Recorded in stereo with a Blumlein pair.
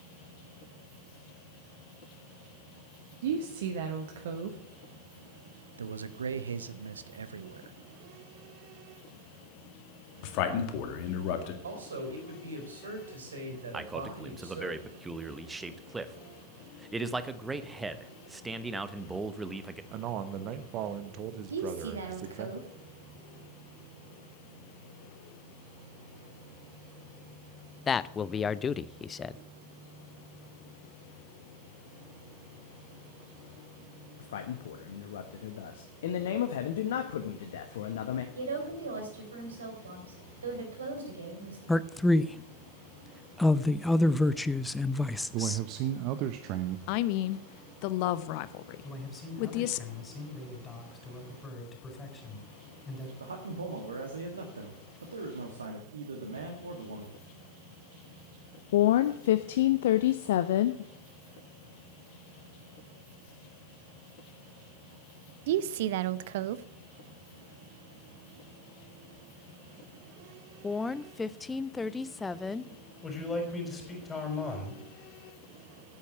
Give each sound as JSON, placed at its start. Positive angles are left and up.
{"t": 3.2, "sound": "a woman speaking", "azimuth_deg": -55, "distance_m": 1.2}
{"t": 5.8, "sound": "a man speaking", "azimuth_deg": -70, "distance_m": 0.9}
{"t": 10.2, "sound": "a man speaking", "azimuth_deg": 45, "distance_m": 1.9}
{"t": 11.6, "sound": "a man speaking", "azimuth_deg": -65, "distance_m": 4.0}
{"t": 13.7, "sound": "a man speaking", "azimuth_deg": -10, "distance_m": 1.0}
{"t": 19.9, "sound": "a man speaking", "azimuth_deg": -40, "distance_m": 1.1}
{"t": 21.5, "sound": "a woman speaking", "azimuth_deg": -65, "distance_m": 2.5}
{"t": 27.9, "sound": "a man speaking", "azimuth_deg": 20, "distance_m": 0.5}
{"t": 34.2, "sound": "a man speaking", "azimuth_deg": 60, "distance_m": 1.1}
{"t": 38.4, "sound": "a woman speaking", "azimuth_deg": -70, "distance_m": 4.0}
{"t": 41.7, "sound": "a man speaking", "azimuth_deg": 5, "distance_m": 0.5}
{"t": 45.3, "sound": "a man speaking", "azimuth_deg": -40, "distance_m": 0.7}
{"t": 46.9, "sound": "a woman speaking", "azimuth_deg": 45, "distance_m": 0.8}
{"t": 48.8, "sound": "a man speaking", "azimuth_deg": 15, "distance_m": 4.5}
{"t": 53.2, "sound": "a man speaking", "azimuth_deg": -70, "distance_m": 1.5}
{"t": 58.7, "sound": "a woman speaking", "azimuth_deg": 55, "distance_m": 0.6}
{"t": 65.5, "sound": "a woman speaking", "azimuth_deg": -55, "distance_m": 0.6}
{"t": 70.6, "sound": "a woman speaking", "azimuth_deg": 10, "distance_m": 0.6}
{"t": 73.0, "sound": "a man speaking", "azimuth_deg": 15, "distance_m": 4.5}